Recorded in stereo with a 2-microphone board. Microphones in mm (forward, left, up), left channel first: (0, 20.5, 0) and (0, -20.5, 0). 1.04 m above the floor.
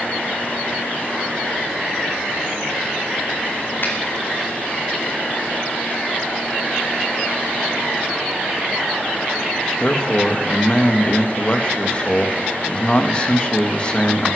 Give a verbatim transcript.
Therefore, in man the intellectual soul is not essentially the same as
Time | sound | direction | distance
3.8 | a finger snap | 60° left (ahead or behind) | 4.5 m
9.8 | a man speaking | 25° left (ahead or behind) | 1.7 m